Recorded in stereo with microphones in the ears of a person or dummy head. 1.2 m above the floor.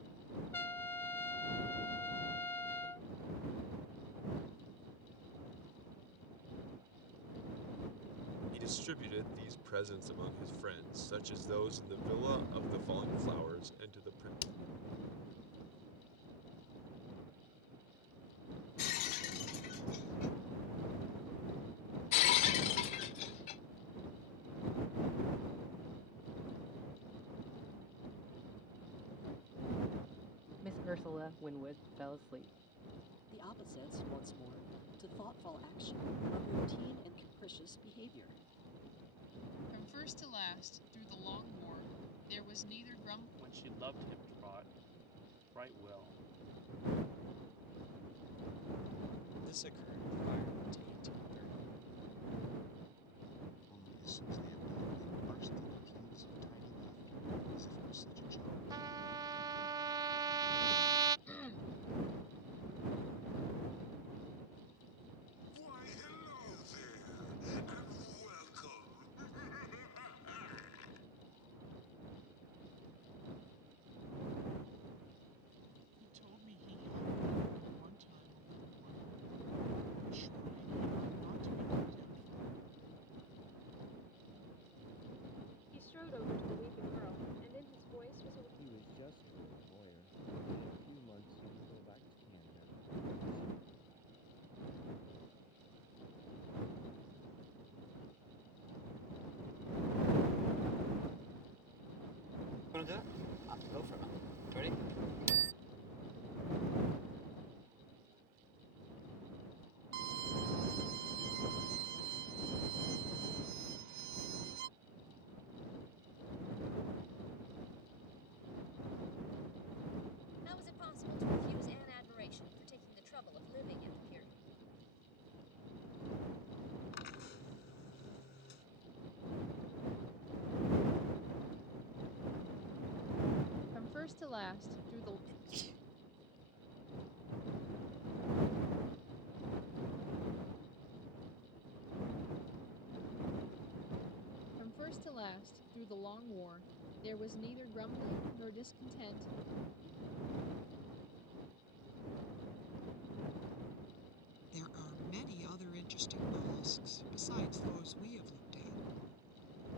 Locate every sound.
0.5 s a trumpet: 10° left (ahead or behind)
8.5 s a man speaking: 85° right
14.4 s hammering: 55° left (ahead or behind)
18.8 s breaking glass: 40° left (ahead or behind)
22.1 s breaking glass: 25° left (ahead or behind)
30.6 s a man speaking: 5° right (ahead or behind)
33.3 s a man speaking: 20° left (ahead or behind)
39.7 s a woman speaking: 40° left (ahead or behind)
43.4 s a man speaking: 20° right (ahead or behind)
49.5 s a man speaking: 45° left (ahead or behind)
53.7 s a man speaking: 15° left (ahead or behind)
58.7 s a trumpet: 20° right (ahead or behind)
61.3 s throat clearing: 10° left (ahead or behind)
65.4 s laughter: 85° left
76.0 s a woman speaking: 40° right (ahead or behind)
85.7 s a woman speaking: 10° left (ahead or behind)
88.6 s a man speaking: 20° left (ahead or behind)
102.7 s a bicycle bell: 15° right (ahead or behind)
109.9 s a violin: 55° right (ahead or behind)
120.5 s a woman speaking: 50° left (ahead or behind)
126.9 s a drill: 55° left (ahead or behind)
133.7 s a woman speaking: centre (ahead or behind)
135.3 s a sneeze: 45° right (ahead or behind)
144.6 s a woman speaking: 25° left (ahead or behind)
154.5 s a woman speaking: 60° left (ahead or behind)